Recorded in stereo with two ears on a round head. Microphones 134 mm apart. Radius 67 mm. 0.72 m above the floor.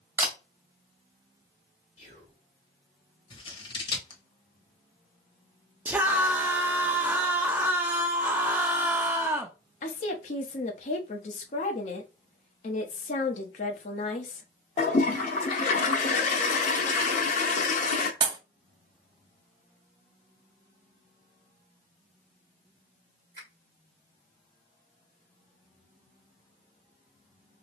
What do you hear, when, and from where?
0.2 s a camera shutter: 15° right (ahead or behind), 1.5 m
2.0 s whispering: 50° left (ahead or behind), 2 m
3.3 s scissors: 35° left (ahead or behind), 1.3 m
5.8 s a scream: 15° right (ahead or behind), 0.8 m
9.8 s a woman speaking: 50° left (ahead or behind), 0.8 m
14.8 s a toilet flushing: 55° left (ahead or behind), 0.7 m
18.2 s a pop: 30° right (ahead or behind), 0.5 m
23.4 s a finger snap: 25° right (ahead or behind), 1.4 m